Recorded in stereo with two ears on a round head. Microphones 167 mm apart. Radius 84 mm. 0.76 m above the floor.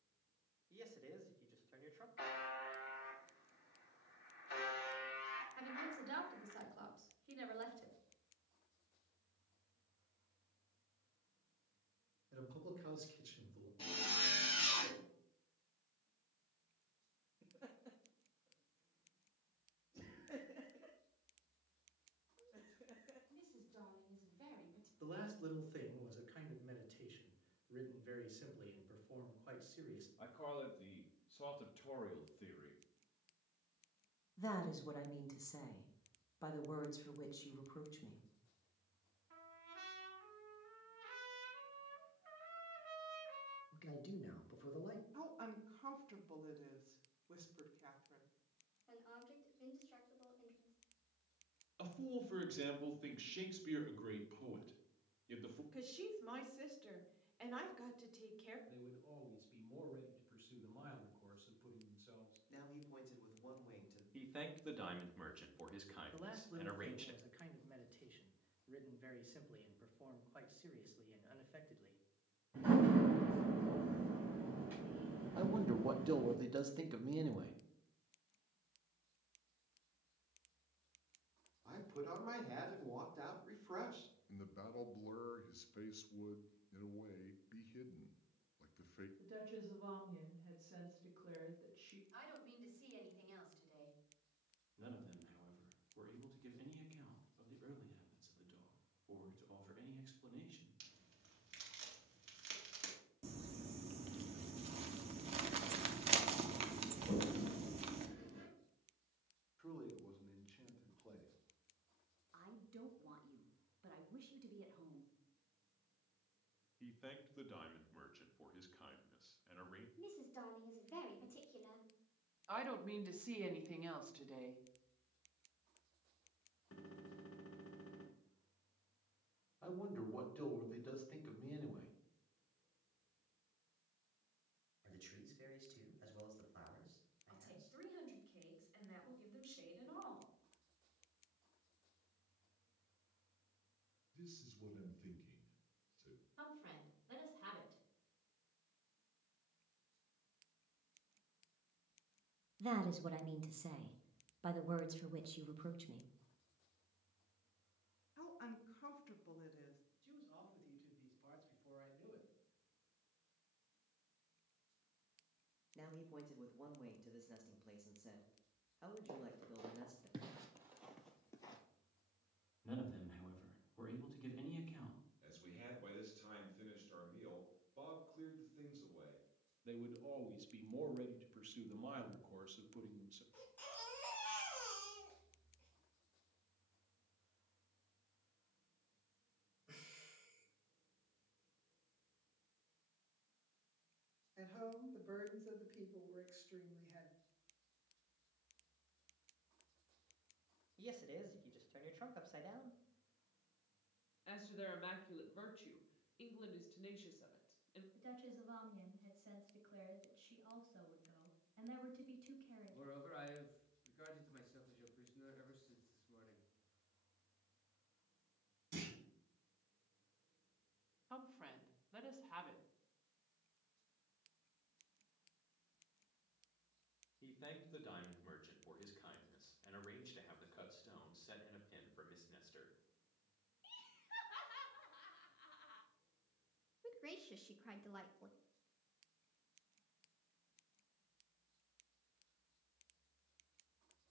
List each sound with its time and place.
0.7 s a man speaking: 20° right (ahead or behind), 1.3 m
2.2 s a buzzer: 60° left (ahead or behind), 1.8 m
5.6 s a woman speaking: 65° right (ahead or behind), 2 m
12.3 s a man speaking: 65° right (ahead or behind), 3 m
13.8 s a zipper: 30° left (ahead or behind), 1.3 m
17.4 s laughter: 15° right (ahead or behind), 1.1 m
23.3 s a woman speaking: 30° right (ahead or behind), 3.5 m
25.0 s a man speaking: 70° right (ahead or behind), 2 m
30.2 s a man speaking: 30° left (ahead or behind), 0.8 m
34.4 s a woman speaking: 20° left (ahead or behind), 0.8 m
39.3 s a trumpet: 60° right (ahead or behind), 1.6 m
43.7 s a man speaking: 70° left (ahead or behind), 1.5 m
45.1 s a woman speaking: 30° right (ahead or behind), 1.1 m
48.9 s a woman speaking: centre (ahead or behind), 4.5 m
51.8 s a man speaking: 60° right (ahead or behind), 1.7 m
55.7 s a woman speaking: 5° right (ahead or behind), 1.8 m
58.7 s a man speaking: 15° right (ahead or behind), 3.5 m
62.5 s a man speaking: 60° left (ahead or behind), 1.7 m
64.1 s a man speaking: 5° right (ahead or behind), 1.0 m
66.1 s a man speaking: 10° right (ahead or behind), 1.2 m
72.5 s a door slam: 10° right (ahead or behind), 4.5 m
75.3 s a man speaking: 25° right (ahead or behind), 0.7 m
81.7 s a man speaking: 20° right (ahead or behind), 2 m
84.3 s a man speaking: 55° left (ahead or behind), 0.6 m
89.2 s a woman speaking: 55° right (ahead or behind), 1.4 m
92.1 s a woman speaking: 75° right (ahead or behind), 4 m
94.8 s a man speaking: 70° right (ahead or behind), 2 m
100.8 s a crack: 65° right (ahead or behind), 1.8 m
103.2 s crumpling: 30° right (ahead or behind), 0.7 m
107.1 s a toilet flushing: 40° right (ahead or behind), 3.5 m
109.6 s a man speaking: centre (ahead or behind), 1.7 m
112.3 s a woman speaking: 55° right (ahead or behind), 1.0 m
116.8 s a man speaking: centre (ahead or behind), 0.9 m
120.0 s a woman speaking: 15° left (ahead or behind), 2 m
122.5 s a woman speaking: 10° right (ahead or behind), 0.9 m
126.7 s a gunshot: 85° left, 1.4 m
129.6 s a man speaking: 10° left (ahead or behind), 2.5 m
134.8 s a man speaking: 75° right (ahead or behind), 3 m
137.3 s a woman speaking: 70° right (ahead or behind), 4.5 m
144.1 s a man speaking: 70° right (ahead or behind), 2.5 m
146.4 s a woman speaking: 70° right (ahead or behind), 4 m
152.6 s a woman speaking: 30° right (ahead or behind), 0.6 m
158.2 s a woman speaking: 60° left (ahead or behind), 0.9 m
160.0 s a man speaking: 65° right (ahead or behind), 4 m
165.8 s a man speaking: 5° right (ahead or behind), 0.9 m
169.1 s footsteps: 40° right (ahead or behind), 2.0 m; by 171.6 s 25° left (ahead or behind), 0.9 m
172.6 s a man speaking: 5° left (ahead or behind), 2 m
175.2 s a man speaking: 40° right (ahead or behind), 1.8 m
179.7 s a man speaking: 40° right (ahead or behind), 1.1 m
183.3 s a baby crying: 10° left (ahead or behind), 3 m
189.7 s breathing: 5° right (ahead or behind), 4 m
194.4 s a woman speaking: 15° right (ahead or behind), 3 m
200.8 s a man speaking: 25° right (ahead or behind), 1.0 m
204.3 s a woman speaking: 30° left (ahead or behind), 0.8 m
207.9 s a woman speaking: 80° right, 4 m
212.7 s a man speaking: 45° left (ahead or behind), 1.8 m
218.7 s a clunk: 60° right (ahead or behind), 4 m
221.1 s a woman speaking: 5° right (ahead or behind), 1.1 m
227.2 s a man speaking: 20° left (ahead or behind), 1.3 m
233.6 s laughter: 60° left (ahead or behind), 0.9 m
236.8 s a woman speaking: centre (ahead or behind), 0.6 m